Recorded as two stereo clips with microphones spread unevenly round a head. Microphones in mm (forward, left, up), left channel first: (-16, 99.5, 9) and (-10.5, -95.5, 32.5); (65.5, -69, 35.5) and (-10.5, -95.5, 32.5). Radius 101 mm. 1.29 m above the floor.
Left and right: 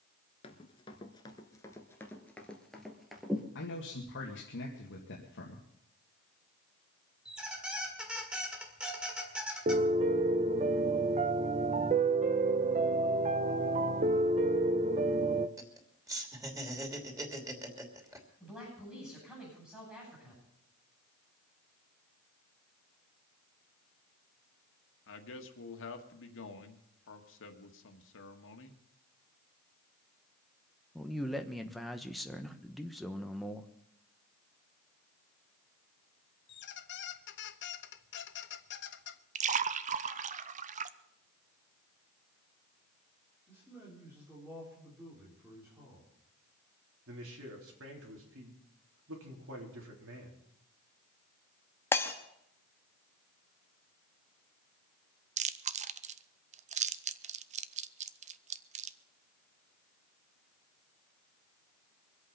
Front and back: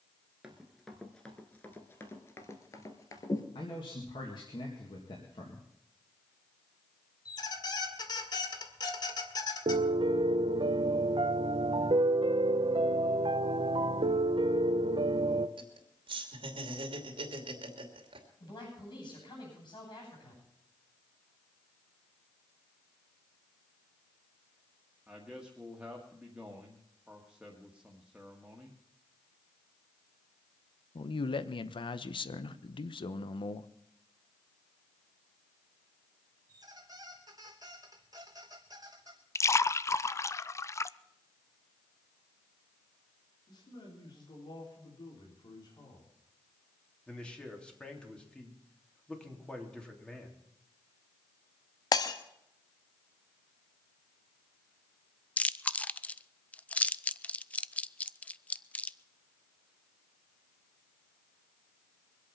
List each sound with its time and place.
0.4 s running footsteps: 120° left, 1.3 m; by 3.5 s 10° right, 1.9 m
3.5 s a man speaking: 65° left, 2 m
7.2 s a squeak: 5° right, 1.7 m
9.7 s a piano: 145° right, 0.7 m
15.6 s laughter: 165° right, 3 m
18.4 s a man speaking: 5° right, 9 m
25.1 s a man speaking: 115° left, 1.6 m
30.9 s a man speaking: straight ahead, 0.9 m
36.5 s a squeak: 125° left, 0.7 m
39.4 s a splash: 35° right, 0.6 m
43.5 s a man speaking: 10° right, 3.5 m
47.1 s a man speaking: 60° right, 3.5 m
51.9 s breaking glass: 10° left, 0.8 m
55.4 s chewing: 50° right, 0.6 m